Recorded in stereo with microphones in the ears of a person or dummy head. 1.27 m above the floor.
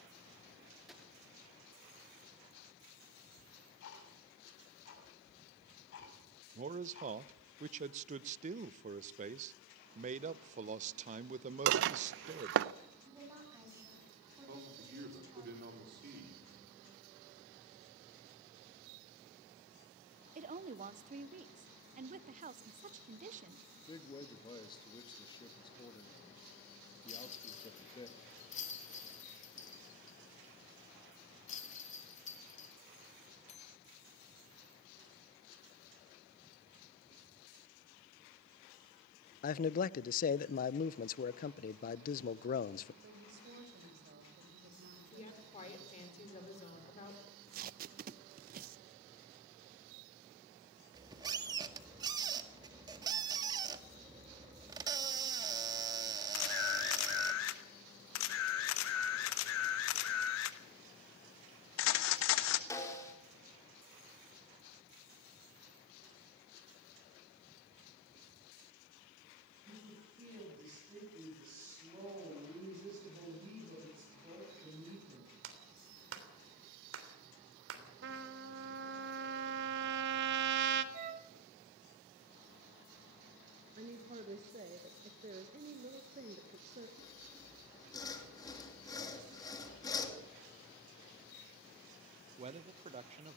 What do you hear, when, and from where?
0.9 s a gunshot: centre (ahead or behind), 4 m
3.4 s ticking: 60° left (ahead or behind), 4.5 m
6.5 s a man speaking: 40° right (ahead or behind), 0.7 m
11.7 s dishes clattering: 55° right (ahead or behind), 0.5 m
13.1 s a woman speaking: 15° right (ahead or behind), 9 m
14.5 s a man speaking: 50° right (ahead or behind), 4.5 m
20.4 s a woman speaking: 35° right (ahead or behind), 0.8 m
23.8 s a man speaking: 25° left (ahead or behind), 1.6 m
27.1 s a rattle: 45° left (ahead or behind), 3 m
33.5 s a bell: 30° left (ahead or behind), 1.7 m
39.4 s a man speaking: 50° left (ahead or behind), 0.6 m
43.0 s a woman speaking: 60° right (ahead or behind), 5 m
45.1 s a woman speaking: 40° left (ahead or behind), 4.5 m
47.3 s tape being pulled: 50° right (ahead or behind), 0.7 m
50.9 s a squeak: 20° right (ahead or behind), 1.9 m
56.3 s a camera shutter: 70° left (ahead or behind), 1.3 m
62.7 s a snare drum: 20° left (ahead or behind), 4 m
69.7 s a woman speaking: 30° right (ahead or behind), 8.5 m
75.4 s a clap: 80° right, 3.5 m
78.0 s a trumpet: 65° right (ahead or behind), 1.4 m
80.9 s a flute: 40° right (ahead or behind), 1.6 m
83.8 s a woman speaking: 40° right (ahead or behind), 1.6 m
87.0 s sawing: 25° left (ahead or behind), 3 m
92.4 s a man speaking: 30° right (ahead or behind), 0.6 m